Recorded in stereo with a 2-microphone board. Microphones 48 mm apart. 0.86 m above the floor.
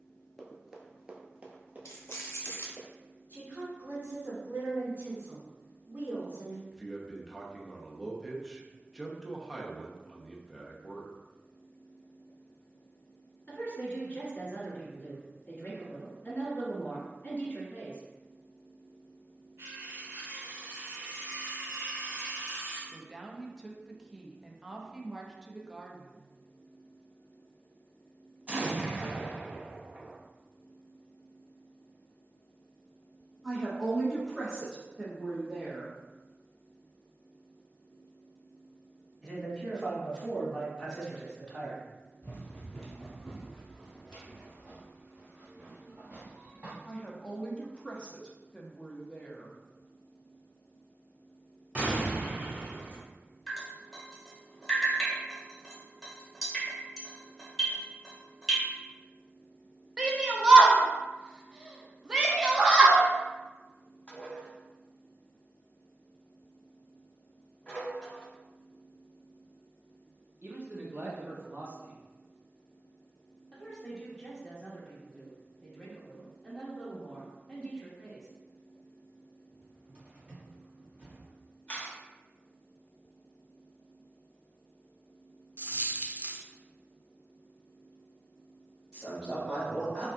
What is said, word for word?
She caught glimpses of glitter and tinsel, wheels and... If you have been talking on a low pitch, jump to a high one on the emphatic word. At first they do just as other people do. They drink a little, then a little more, and Dietrich pays. So down he took the key, and off he marched to the garden. I have only to press it, and we're there. It had been purified before by Pacifist the tyrant. I have only to press it, and we're there. Even to neglect of her philosophy. At first they do just as other people do. They drink a little, and then a little more, and Dietrich pays. Sums up my whole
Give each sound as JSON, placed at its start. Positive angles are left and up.
{"t": 0.4, "sound": "running footsteps", "side_deg": 0, "distance_m": 0.8}
{"t": 1.9, "sound": "keys jangling", "side_deg": 70, "distance_m": 0.6}
{"t": 3.3, "sound": "a woman speaking", "side_deg": -35, "distance_m": 1.5}
{"t": 6.7, "sound": "a man speaking", "side_deg": -10, "distance_m": 0.7}
{"t": 13.5, "sound": "a woman speaking", "side_deg": 35, "distance_m": 1.8}
{"t": 19.6, "sound": "cutlery clinking", "side_deg": -75, "distance_m": 1.6}
{"t": 22.9, "sound": "a woman speaking", "side_deg": -10, "distance_m": 0.6}
{"t": 28.5, "sound": "an explosion", "side_deg": -20, "distance_m": 0.5}
{"t": 33.4, "sound": "a woman speaking", "side_deg": -5, "distance_m": 0.8}
{"t": 39.2, "sound": "a man speaking", "side_deg": 15, "distance_m": 1.5}
{"t": 42.2, "sound": "running footsteps", "side_deg": 35, "distance_m": 1.0}
{"t": 46.8, "sound": "a woman speaking", "side_deg": 20, "distance_m": 0.7}
{"t": 51.8, "sound": "an explosion", "side_deg": -30, "distance_m": 1.8}
{"t": 53.5, "sound": "dripping", "side_deg": 10, "distance_m": 1.3}
{"t": 60.0, "sound": "a shout", "side_deg": -20, "distance_m": 0.5}
{"t": 64.1, "sound": "dishes clattering", "side_deg": 20, "distance_m": 1.2}
{"t": 70.4, "sound": "a man speaking", "side_deg": -40, "distance_m": 1.4}
{"t": 73.5, "sound": "a woman speaking", "side_deg": 10, "distance_m": 0.9}
{"t": 79.5, "sound": "a cupboard door", "side_deg": -30, "distance_m": 1.5}
{"t": 81.7, "sound": "a camera shutter", "side_deg": 20, "distance_m": 1.4}
{"t": 85.6, "sound": "a dropped coin", "side_deg": -40, "distance_m": 0.6}
{"t": 88.9, "sound": "a man speaking", "side_deg": 15, "distance_m": 1.8}